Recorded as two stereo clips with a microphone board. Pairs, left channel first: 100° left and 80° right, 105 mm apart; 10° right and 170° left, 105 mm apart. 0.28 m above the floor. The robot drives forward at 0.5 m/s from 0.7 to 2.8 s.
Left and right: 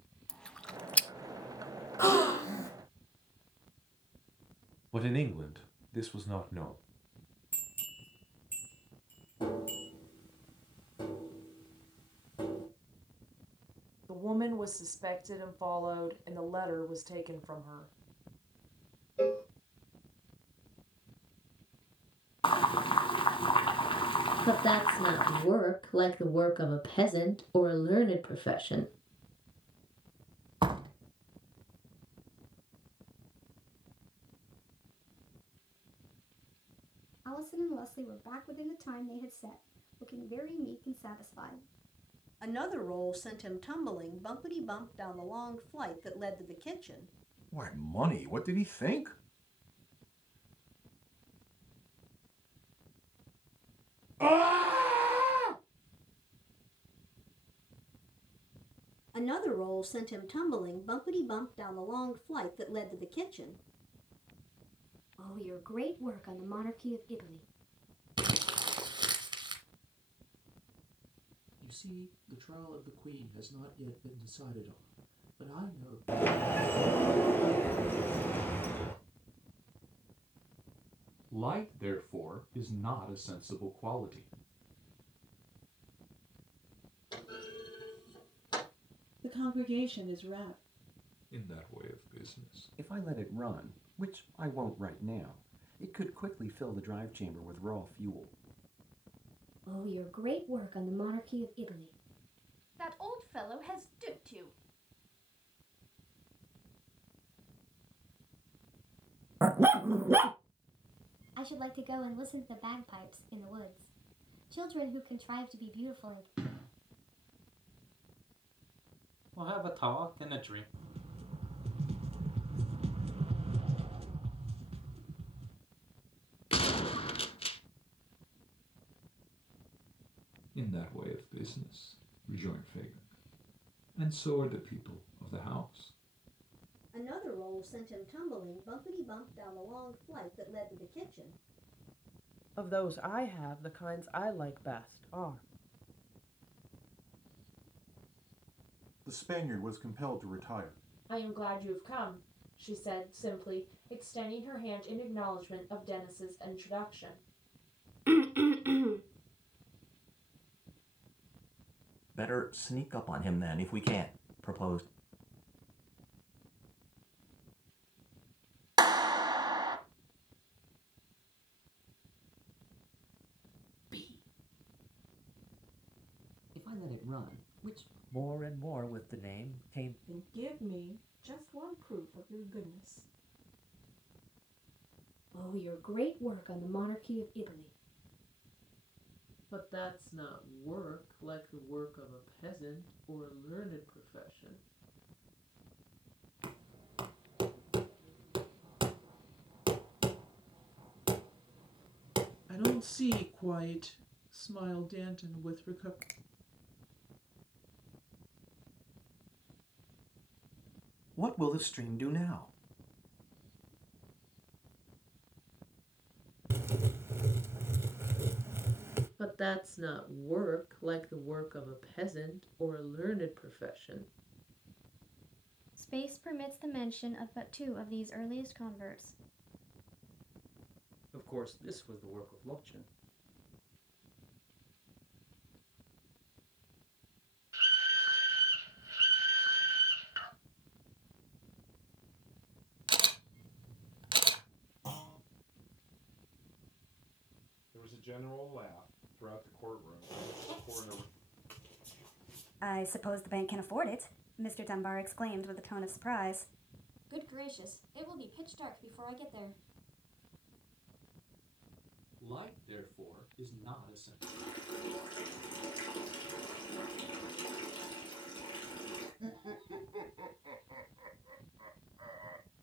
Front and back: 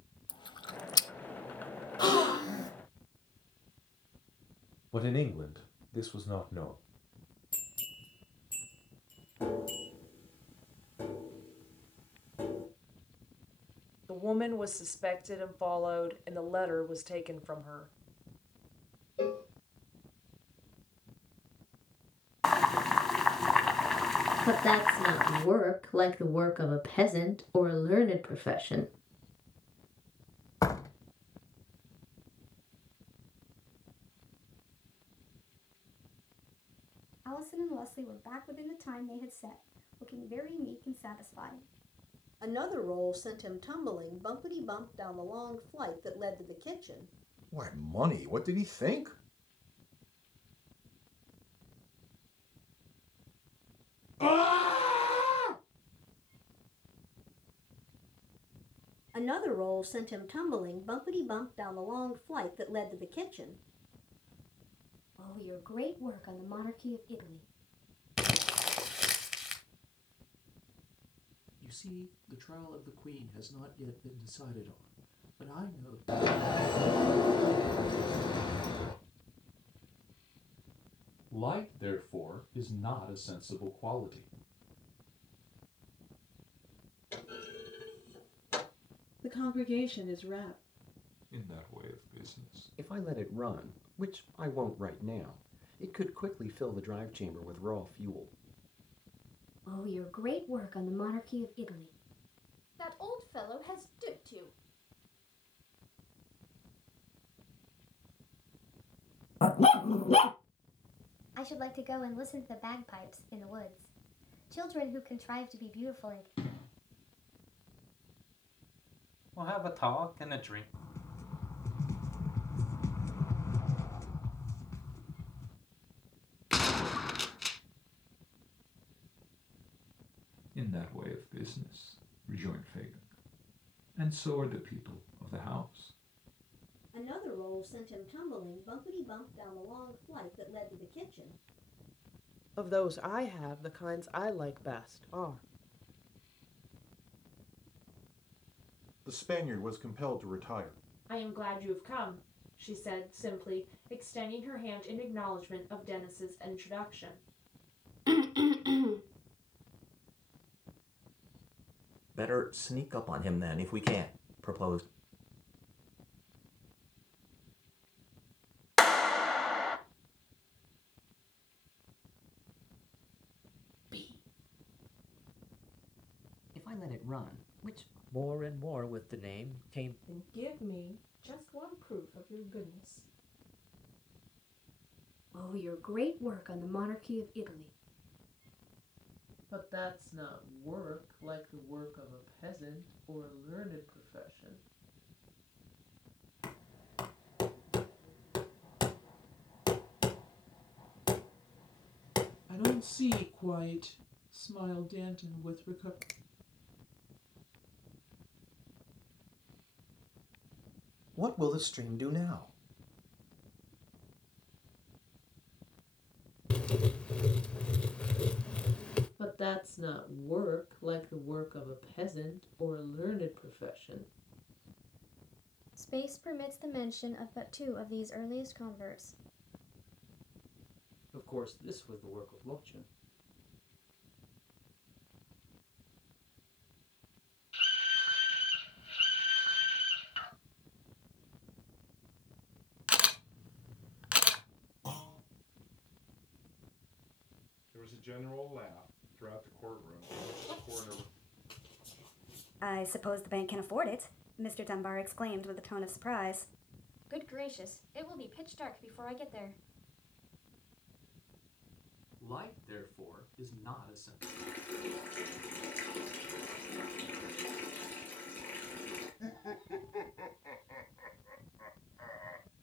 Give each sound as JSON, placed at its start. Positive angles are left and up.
{"t": 0.3, "sound": "chewing", "azimuth_deg": 20, "distance_m": 0.6}
{"t": 2.0, "sound": "a gasp", "azimuth_deg": 35, "distance_m": 2.0}
{"t": 4.9, "sound": "a man speaking", "azimuth_deg": 10, "distance_m": 1.2}
{"t": 7.5, "sound": "a bell", "azimuth_deg": 30, "distance_m": 5.0}
{"t": 9.4, "sound": "tapping", "azimuth_deg": 60, "distance_m": 6.5}
{"t": 14.1, "sound": "a woman speaking", "azimuth_deg": -105, "distance_m": 1.8}
{"t": 19.2, "sound": "a cowbell", "azimuth_deg": 25, "distance_m": 6.0}
{"t": 22.4, "sound": "boiling", "azimuth_deg": 75, "distance_m": 1.4}
{"t": 24.5, "sound": "a woman speaking", "azimuth_deg": 65, "distance_m": 2.5}
{"t": 30.6, "sound": "a door slam", "azimuth_deg": -60, "distance_m": 1.0}
{"t": 37.2, "sound": "a woman speaking", "azimuth_deg": 55, "distance_m": 3.0}
{"t": 42.4, "sound": "a woman speaking", "azimuth_deg": -175, "distance_m": 1.7}
{"t": 47.5, "sound": "a man speaking", "azimuth_deg": 150, "distance_m": 1.4}
{"t": 54.2, "sound": "a scream", "azimuth_deg": -10, "distance_m": 4.0}
{"t": 59.1, "sound": "a woman speaking", "azimuth_deg": 100, "distance_m": 3.0}
{"t": 65.2, "sound": "a woman speaking", "azimuth_deg": 15, "distance_m": 2.5}
{"t": 68.2, "sound": "crumpling", "azimuth_deg": -105, "distance_m": 1.9}
{"t": 71.6, "sound": "a woman speaking", "azimuth_deg": -50, "distance_m": 3.0}
{"t": 76.1, "sound": "a sliding door", "azimuth_deg": 30, "distance_m": 2.5}
{"t": 81.3, "sound": "a man speaking", "azimuth_deg": -5, "distance_m": 2.0}
{"t": 87.1, "sound": "a clunk", "azimuth_deg": 55, "distance_m": 6.0}
{"t": 89.2, "sound": "a woman speaking", "azimuth_deg": -50, "distance_m": 4.0}
{"t": 91.3, "sound": "a man speaking", "azimuth_deg": 120, "distance_m": 2.5}
{"t": 92.8, "sound": "a man speaking", "azimuth_deg": -125, "distance_m": 1.3}
{"t": 99.7, "sound": "a woman speaking", "azimuth_deg": -50, "distance_m": 3.5}
{"t": 102.8, "sound": "a woman speaking", "azimuth_deg": 0, "distance_m": 1.3}
{"t": 109.4, "sound": "a dog barking", "azimuth_deg": -10, "distance_m": 0.8}
{"t": 111.4, "sound": "a woman speaking", "azimuth_deg": -65, "distance_m": 2.5}
{"t": 116.4, "sound": "an explosion", "azimuth_deg": 0, "distance_m": 3.5}
{"t": 119.4, "sound": "a man speaking", "azimuth_deg": -65, "distance_m": 2.5}
{"t": 120.7, "sound": "a rattle", "azimuth_deg": -75, "distance_m": 1.0}
{"t": 126.5, "sound": "a gunshot", "azimuth_deg": 80, "distance_m": 0.8}
{"t": 130.6, "sound": "a man speaking", "azimuth_deg": 100, "distance_m": 2.5}
{"t": 136.9, "sound": "a woman speaking", "azimuth_deg": 5, "distance_m": 5.0}
{"t": 142.6, "sound": "a woman speaking", "azimuth_deg": 75, "distance_m": 0.9}
{"t": 149.1, "sound": "a man speaking", "azimuth_deg": -115, "distance_m": 1.3}
{"t": 151.1, "sound": "a woman speaking", "azimuth_deg": 65, "distance_m": 5.5}
{"t": 158.1, "sound": "throat clearing", "azimuth_deg": -145, "distance_m": 1.3}
{"t": 162.2, "sound": "a man speaking", "azimuth_deg": 140, "distance_m": 1.3}
{"t": 163.9, "sound": "a drawer", "azimuth_deg": -100, "distance_m": 0.9}
{"t": 168.8, "sound": "a clap", "azimuth_deg": -100, "distance_m": 1.5}
{"t": 173.9, "sound": "whispering", "azimuth_deg": 135, "distance_m": 1.5}
{"t": 176.6, "sound": "a man speaking", "azimuth_deg": -90, "distance_m": 2.5}
{"t": 178.1, "sound": "a man speaking", "azimuth_deg": 70, "distance_m": 1.0}
{"t": 180.1, "sound": "a woman speaking", "azimuth_deg": -40, "distance_m": 1.9}
{"t": 185.3, "sound": "a woman speaking", "azimuth_deg": 80, "distance_m": 3.0}
{"t": 189.5, "sound": "a woman speaking", "azimuth_deg": 120, "distance_m": 2.5}
{"t": 196.4, "sound": "knocking", "azimuth_deg": -55, "distance_m": 1.5}
{"t": 202.5, "sound": "a woman speaking", "azimuth_deg": 15, "distance_m": 3.5}
{"t": 206.0, "sound": "a finger snap", "azimuth_deg": 70, "distance_m": 0.8}
{"t": 211.2, "sound": "a man speaking", "azimuth_deg": 155, "distance_m": 1.5}
{"t": 216.5, "sound": "writing", "azimuth_deg": -80, "distance_m": 0.6}
{"t": 219.2, "sound": "a woman speaking", "azimuth_deg": 5, "distance_m": 2.5}
{"t": 225.8, "sound": "a woman speaking", "azimuth_deg": 30, "distance_m": 1.5}
{"t": 231.1, "sound": "a man speaking", "azimuth_deg": 10, "distance_m": 3.5}
{"t": 237.5, "sound": "a scream", "azimuth_deg": -20, "distance_m": 3.5}
{"t": 242.9, "sound": "a camera shutter", "azimuth_deg": -110, "distance_m": 0.9}
{"t": 244.8, "sound": "a clunk", "azimuth_deg": 45, "distance_m": 5.5}
{"t": 247.7, "sound": "a man speaking", "azimuth_deg": 70, "distance_m": 4.5}
{"t": 250.0, "sound": "footsteps", "azimuth_deg": 50, "distance_m": 5.0}
{"t": 252.6, "sound": "a woman speaking", "azimuth_deg": 50, "distance_m": 1.4}
{"t": 257.1, "sound": "a woman speaking", "azimuth_deg": -85, "distance_m": 2.0}
{"t": 262.2, "sound": "a man speaking", "azimuth_deg": -70, "distance_m": 4.0}
{"t": 264.2, "sound": "a running tap", "azimuth_deg": 60, "distance_m": 3.5}
{"t": 269.2, "sound": "laughter", "azimuth_deg": -60, "distance_m": 2.5}